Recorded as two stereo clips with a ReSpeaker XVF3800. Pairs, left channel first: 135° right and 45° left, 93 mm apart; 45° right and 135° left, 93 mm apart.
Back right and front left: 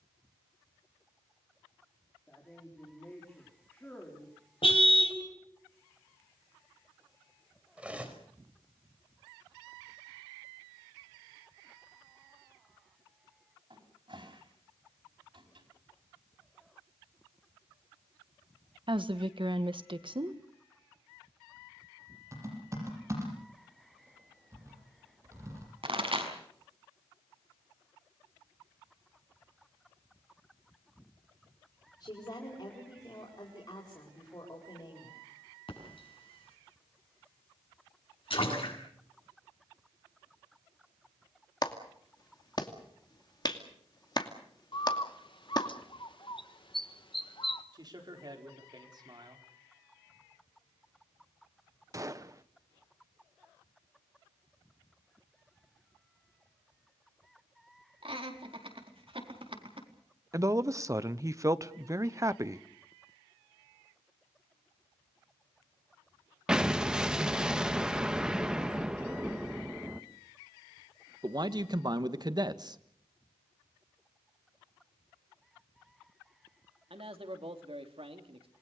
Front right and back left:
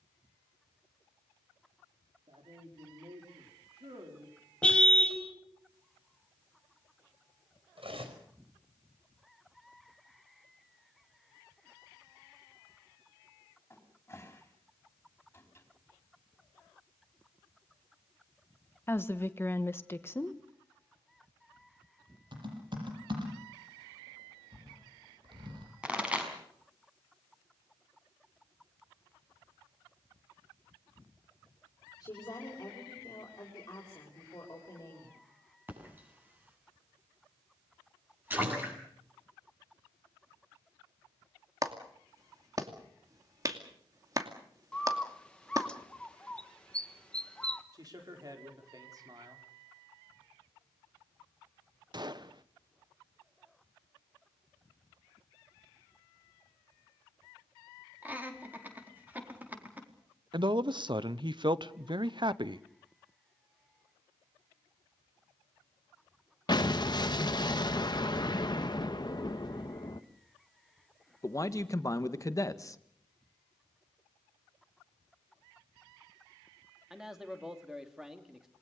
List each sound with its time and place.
2.3 s a woman speaking: 155° left, 4.5 m
4.6 s a car horn: 120° right, 4 m
7.8 s cutlery clinking: 125° left, 5 m
13.7 s a cupboard door: 20° left, 4 m
18.9 s a woman speaking: 20° left, 1.4 m
22.3 s typing on a keyboard: 105° left, 7.5 m
25.8 s a pop: 60° left, 5.5 m
32.0 s a woman speaking: 95° right, 4.5 m
35.7 s a splash: 155° right, 7.5 m
41.6 s a clap: 175° right, 2.5 m
44.7 s a bird: 120° right, 1.2 m
47.7 s a man speaking: 90° left, 4.5 m
51.9 s a gunshot: 100° left, 1.0 m
58.0 s laughter: 65° left, 4.5 m
60.3 s a man speaking: 100° left, 0.9 m
66.5 s an explosion: 35° right, 1.1 m
71.2 s a man speaking: 5° left, 1.4 m
76.9 s a man speaking: 50° left, 3 m